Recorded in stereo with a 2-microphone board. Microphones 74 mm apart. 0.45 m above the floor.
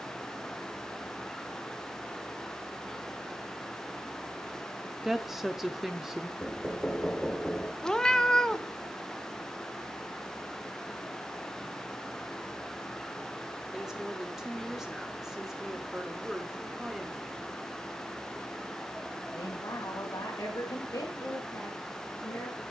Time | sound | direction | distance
5.0 | a woman speaking | 5° right (ahead or behind) | 0.7 m
6.4 | knocking | 10° left (ahead or behind) | 0.8 m
7.8 | a cat meowing | 10° left (ahead or behind) | 0.6 m
13.7 | a woman speaking | 5° right (ahead or behind) | 1.5 m
19.3 | a woman speaking | 50° left (ahead or behind) | 2.5 m
21.2 | a woman speaking | 45° left (ahead or behind) | 7 m